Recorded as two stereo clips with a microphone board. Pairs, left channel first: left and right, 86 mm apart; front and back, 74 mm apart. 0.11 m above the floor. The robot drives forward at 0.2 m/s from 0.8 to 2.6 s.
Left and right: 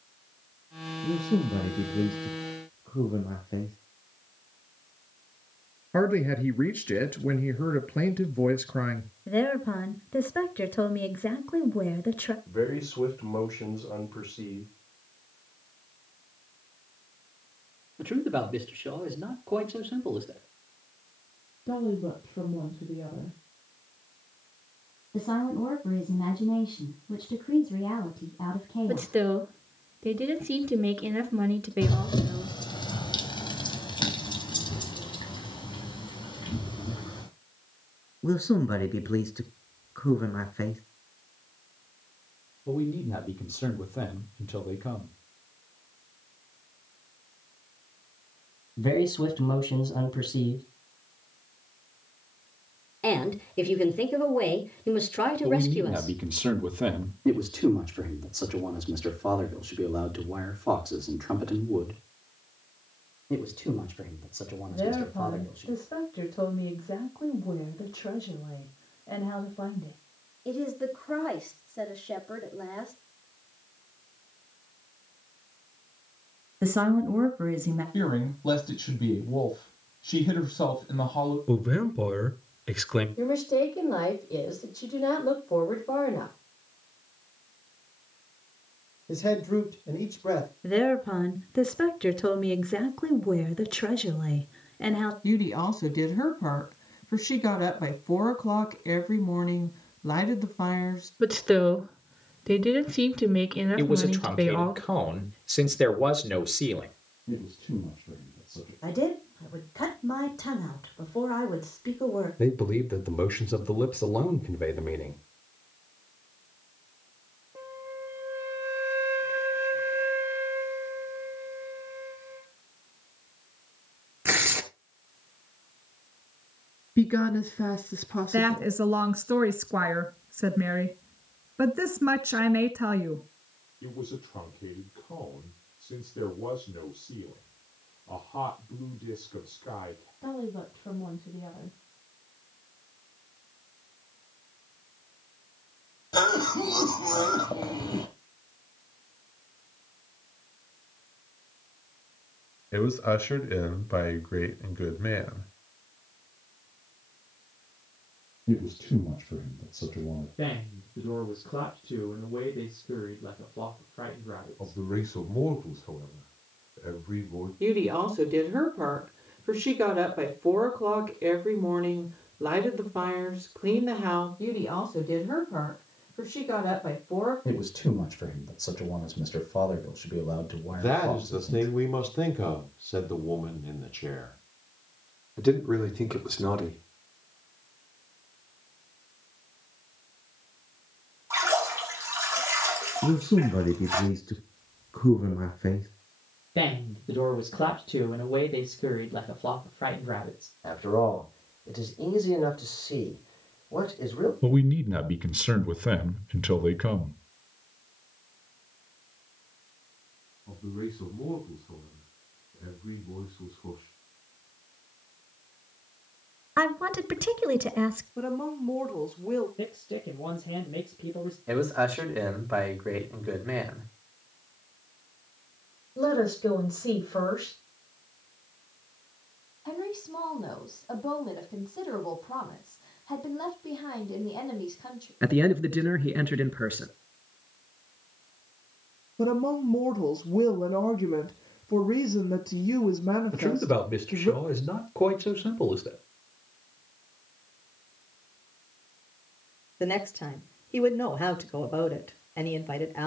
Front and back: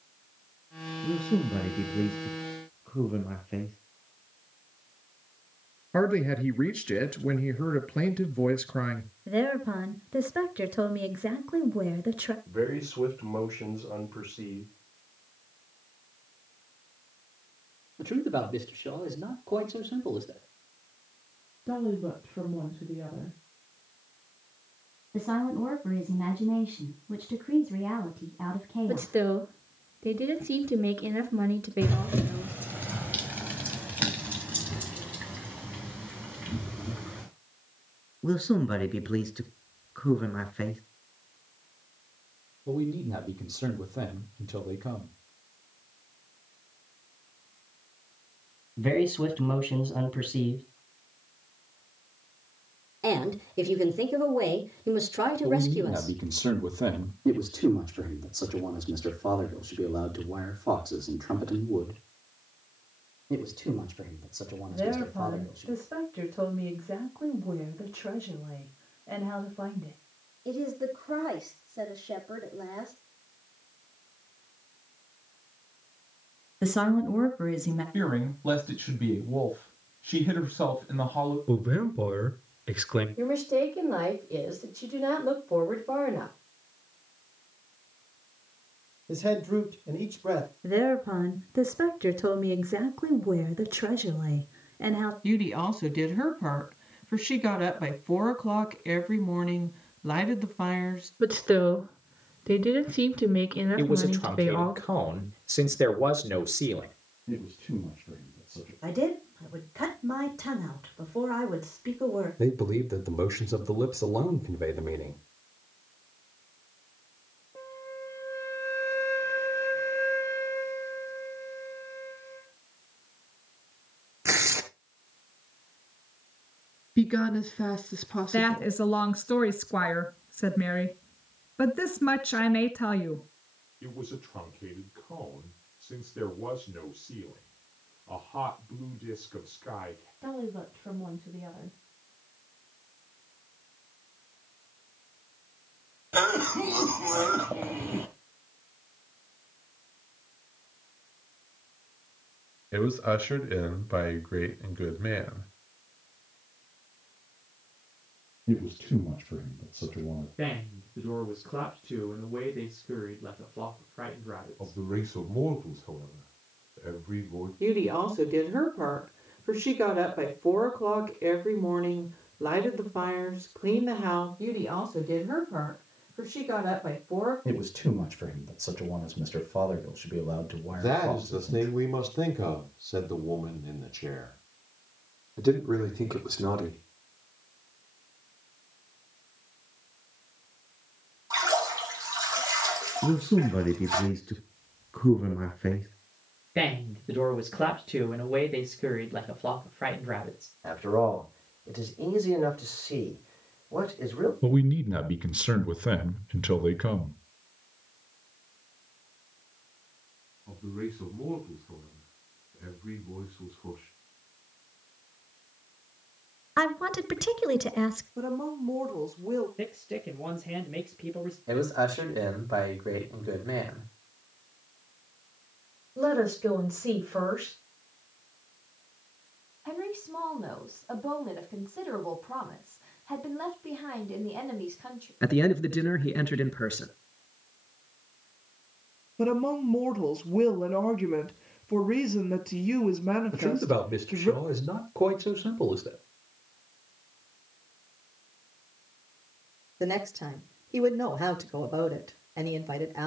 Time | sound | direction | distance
1.0 | a man speaking | 85° left | 2.5 m
5.9 | a man speaking | 70° left | 1.5 m
9.3 | a woman speaking | 135° left | 1.3 m
12.5 | a man speaking | 140° left | 7 m
18.0 | a man speaking | 155° right | 3 m
21.7 | a woman speaking | 105° left | 4 m
25.1 | a woman speaking | 110° left | 3.5 m
28.9 | a woman speaking | 140° right | 1.6 m
31.8 | running footsteps | 115° left | 0.9 m
38.2 | a man speaking | 90° left | 1.6 m
42.7 | a man speaking | 155° left | 3.5 m
48.8 | a man speaking | 115° left | 3.5 m
53.0 | a woman speaking | 155° left | 2.5 m
55.4 | a man speaking | 160° right | 2 m
57.2 | a man speaking | 175° right | 5.5 m
63.3 | a man speaking | 160° left | 4.5 m
64.7 | a woman speaking | 135° left | 8 m
70.5 | a woman speaking | 170° left | 4.5 m
76.6 | a woman speaking | 105° right | 1.7 m
77.9 | a man speaking | 120° left | 3 m
81.5 | a man speaking | straight behind | 1.1 m
83.2 | a woman speaking | 135° left | 6 m
89.1 | a man speaking | 135° left | 3 m
90.6 | a woman speaking | 170° left | 1.3 m
95.2 | a woman speaking | 105° left | 1.6 m
101.2 | a woman speaking | 160° right | 1.2 m
103.8 | a man speaking | 170° right | 2.0 m
107.3 | a man speaking | 120° left | 6.5 m
108.8 | a woman speaking | 140° left | 7.5 m
112.4 | a man speaking | 155° left | 2.5 m
117.5 | a flute | 45° right | 0.7 m
124.2 | tearing paper | 145° right | 1.0 m
127.0 | a woman speaking | 70° left | 1.3 m
128.3 | a woman speaking | 60° right | 1.3 m
133.8 | a man speaking | 110° left | 10 m
140.2 | a woman speaking | 125° left | 7.5 m
146.1 | a cough | 120° left | 3 m
152.7 | a man speaking | 130° left | 1.6 m
158.5 | a man speaking | 125° left | 3 m
160.4 | a man speaking | 110° left | 7 m
164.6 | a man speaking | 140° left | 4 m
167.6 | a woman speaking | 140° right | 2.5 m
174.4 | a woman speaking | 145° left | 4 m
177.4 | a man speaking | 135° left | 5 m
180.7 | a man speaking | 160° left | 3.5 m
185.4 | a man speaking | 175° left | 5 m
191.3 | a splash | 145° right | 1.8 m
193.0 | a man speaking | 95° left | 1.9 m
196.6 | a man speaking | 110° left | 9.5 m
200.6 | a man speaking | 130° left | 10 m
204.4 | a man speaking | 135° right | 1.1 m
210.5 | a man speaking | 115° left | 8 m
216.6 | a woman speaking | 100° right | 1.1 m
218.2 | a woman speaking | 165° left | 1.8 m
219.6 | a man speaking | 105° left | 8 m
221.5 | a man speaking | 160° right | 5 m
226.0 | a woman speaking | 130° left | 7 m
229.7 | a woman speaking | 120° left | 5 m
235.2 | a man speaking | 50° right | 1.2 m
239.2 | a woman speaking | 95° left | 2.5 m
243.3 | a man speaking | 150° left | 2.5 m
249.8 | a woman speaking | 150° left | 1.9 m